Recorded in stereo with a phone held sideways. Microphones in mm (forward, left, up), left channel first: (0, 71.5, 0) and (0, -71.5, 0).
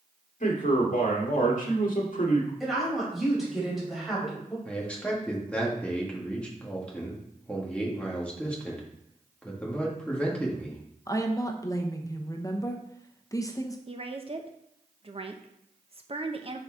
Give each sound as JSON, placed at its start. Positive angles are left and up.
{"t": 0.4, "sound": "a man speaking", "side_deg": 70, "distance_m": 2.5}
{"t": 2.6, "sound": "a woman speaking", "side_deg": 0, "distance_m": 4.0}
{"t": 4.7, "sound": "a man speaking", "side_deg": 10, "distance_m": 2.0}
{"t": 11.1, "sound": "a woman speaking", "side_deg": 25, "distance_m": 0.9}
{"t": 13.9, "sound": "a woman speaking", "side_deg": -40, "distance_m": 0.8}